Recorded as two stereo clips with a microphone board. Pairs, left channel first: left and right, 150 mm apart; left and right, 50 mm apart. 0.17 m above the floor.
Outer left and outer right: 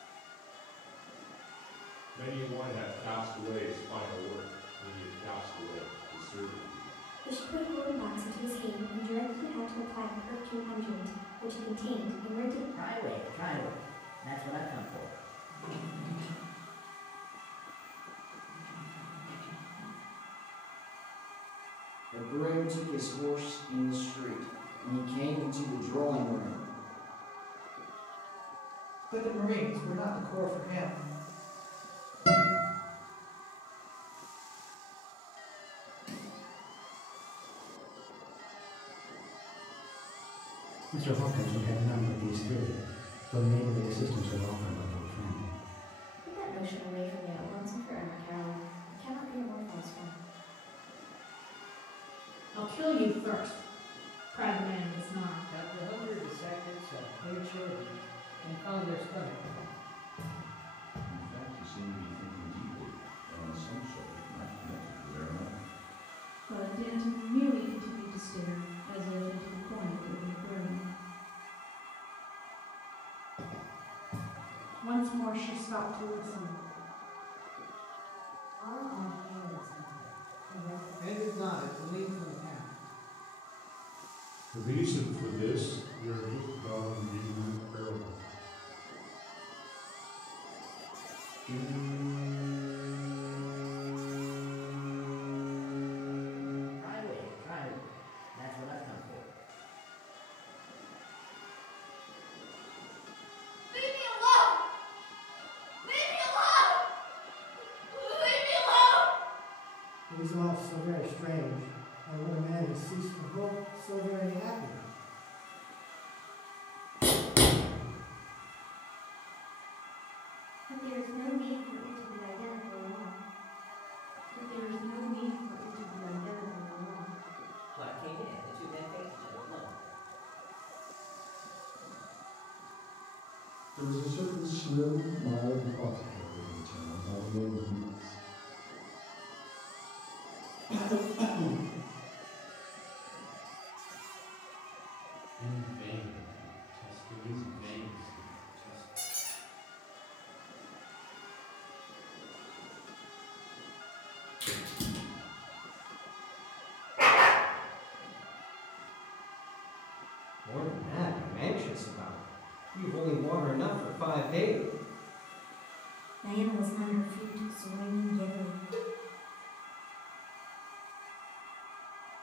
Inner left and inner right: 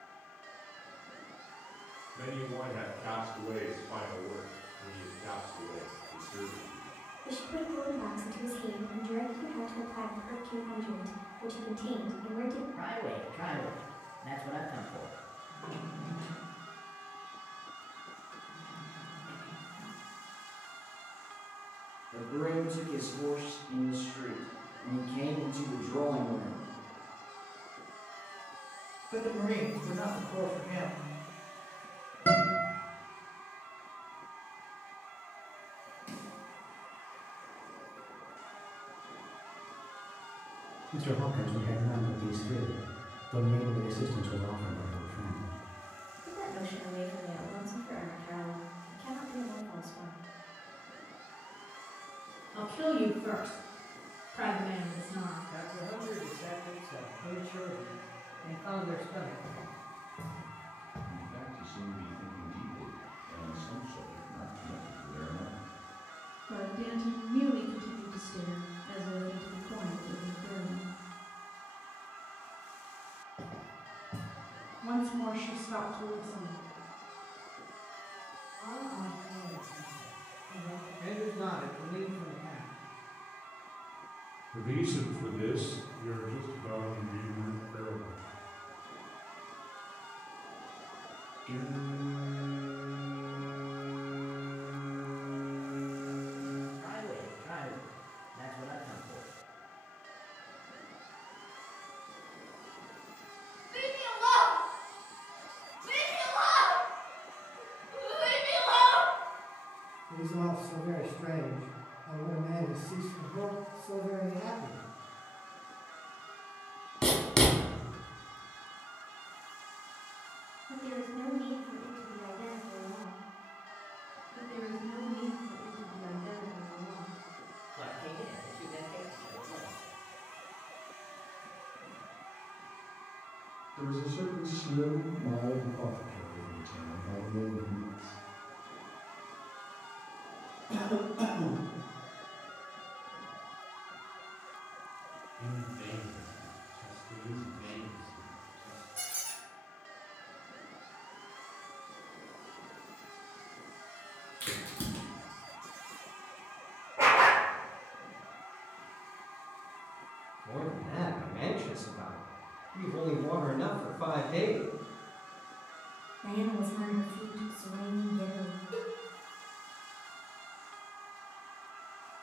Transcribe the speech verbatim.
Many have cast away his final work when he had passed away his servitude. Bishop put the golden box into his hand and directed him how to apply the perfume unguent which it contained, and where did... Try away, try away. That's what I've come for. The groom took his horse in the street, and he came into the drawing room. But the Marines were not the corps for him. Mister Hawkins would have none but these three, though maybe the assistance was offered by your friend. Put that notion away from me at once and forever, Carolyn. It cannot be a more false one. I'll kill you first, cried the man with his knife. After hundreds of seconds of clear children and found their stomach. In fact, you seem to be thinking deeply, and on some subject not connected to their own. But Danton merely continued to stare, as if into the corner of the room. Once more she stopped to listen. Andrews nodded and leaned from the cat. The reason for this, you're just about to be terrible. Try away, try away. That's what I've come for. Leave me alone! Leave me alone! Leave me alone! It is all so very strange, and when a man has ceased from hope, so very happy. But there is no need for it to be identical alone. But there is no need for it to be identical alone. What, take it in, that you then take it. There was a certain slim, mild apothecary in the town by the name of Meeks. In vain, test the use of vain. More than that, I'm anxious about it. You've only water enough for five days. Diana was on her feet, swaying giddily.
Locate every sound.
2.1 s a man speaking: 40° right (ahead or behind), 1.4 m
7.2 s a woman speaking: 15° right (ahead or behind), 1.1 m
12.8 s a man speaking: 20° left (ahead or behind), 1.2 m
15.5 s a drawer: 75° right (ahead or behind), 1.6 m
22.1 s a man speaking: 35° left (ahead or behind), 1.8 m
29.1 s a woman speaking: 30° left (ahead or behind), 1.5 m
32.3 s a guitar: 40° left (ahead or behind), 0.7 m
36.1 s a snare drum: 45° right (ahead or behind), 1.5 m
40.9 s a man speaking: 10° right (ahead or behind), 1.0 m
46.2 s a woman speaking: 5° left (ahead or behind), 1.2 m
52.5 s a woman speaking: 30° right (ahead or behind), 1.7 m
55.5 s a man speaking: 25° left (ahead or behind), 1.0 m
59.4 s footsteps: 70° left (ahead or behind), 1.0 m; by 61.0 s 20° left (ahead or behind), 1.0 m
61.1 s a man speaking: 35° right (ahead or behind), 1.4 m
66.5 s a woman speaking: 10° right (ahead or behind), 1.5 m
73.4 s footsteps: 50° right (ahead or behind), 1.4 m
74.8 s a woman speaking: centre (ahead or behind), 1.2 m
78.6 s a woman speaking: 5° left (ahead or behind), 1.1 m
81.0 s a man speaking: 20° left (ahead or behind), 1.0 m
84.5 s a man speaking: 25° right (ahead or behind), 1.3 m
86.0 s a man speaking: 5° right (ahead or behind), 1.5 m
91.5 s singing: 15° right (ahead or behind), 0.9 m
96.8 s a man speaking: 20° left (ahead or behind), 1.0 m
103.7 s a shout: 15° left (ahead or behind), 1.5 m
110.1 s a man speaking: centre (ahead or behind), 1.1 m
117.0 s writing: 15° left (ahead or behind), 0.5 m
120.7 s a woman speaking: 15° right (ahead or behind), 1.7 m
124.3 s a woman speaking: 20° left (ahead or behind), 1.9 m
127.8 s a man speaking: 25° right (ahead or behind), 1.1 m
133.8 s a man speaking: 30° left (ahead or behind), 2.0 m
140.7 s a cough: 5° right (ahead or behind), 1.1 m
145.4 s a man speaking: 25° right (ahead or behind), 1.9 m
147.2 s a man speaking: 40° right (ahead or behind), 1.2 m
149.0 s a squeak: 35° left (ahead or behind), 1.5 m
154.4 s a crack: 35° left (ahead or behind), 1.1 m
157.0 s a dog barking: 75° right (ahead or behind), 1.1 m
160.4 s a man speaking: centre (ahead or behind), 1.3 m
166.2 s a woman speaking: 30° right (ahead or behind), 1.4 m
168.7 s a cowbell: 35° left (ahead or behind), 0.9 m